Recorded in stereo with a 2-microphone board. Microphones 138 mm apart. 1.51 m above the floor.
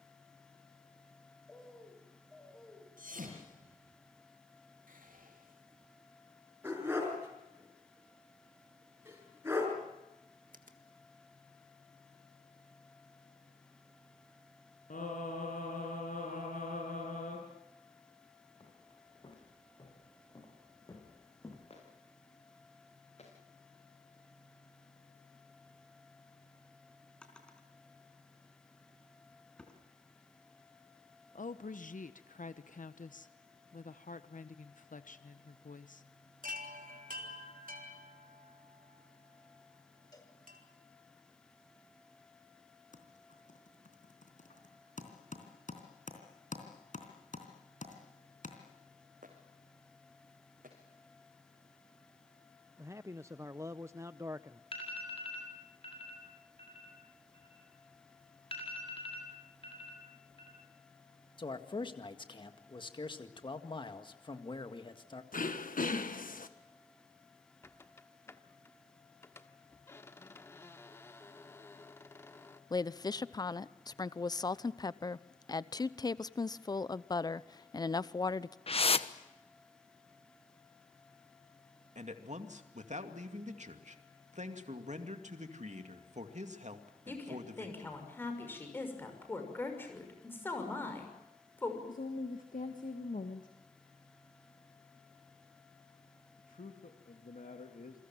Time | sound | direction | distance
1.5 | a bird | 5° left (ahead or behind) | 7 m
3.0 | a thud | 80° right | 6.5 m
4.9 | whispering | 80° right | 2.5 m
6.6 | a dog barking | 15° right (ahead or behind) | 6 m
10.5 | a finger snap | 85° right | 1.7 m
14.9 | singing | 75° left (ahead or behind) | 6.5 m
18.6 | footsteps | 40° left (ahead or behind) | 9 m
21.7 | footsteps | 50° left (ahead or behind) | 8 m
27.2 | a drawer | 5° left (ahead or behind) | 4 m
31.4 | a woman speaking | 70° left (ahead or behind) | 1.0 m
36.4 | a chime | 90° right | 3.5 m
40.1 | a cowbell | 30° left (ahead or behind) | 3 m
42.9 | typing on a keyboard | 70° left (ahead or behind) | 3.5 m
49.2 | footsteps | 70° right (ahead or behind) | 5.5 m
52.8 | a man speaking | 20° right (ahead or behind) | 0.5 m
54.7 | an alarm | 40° left (ahead or behind) | 5.5 m
61.4 | a man speaking | 35° left (ahead or behind) | 1.9 m
65.3 | throat clearing | 80° left | 1.5 m
67.6 | a squeak | 20° left (ahead or behind) | 1.2 m
72.7 | a woman speaking | 30° left (ahead or behind) | 0.7 m
78.7 | a whoosh | 45° left (ahead or behind) | 1.0 m
82.0 | a man speaking | 60° right (ahead or behind) | 2.5 m
87.1 | a woman speaking | 15° left (ahead or behind) | 6.5 m
91.9 | a woman speaking | 75° left (ahead or behind) | 1.8 m
96.4 | a man speaking | 80° left | 1.8 m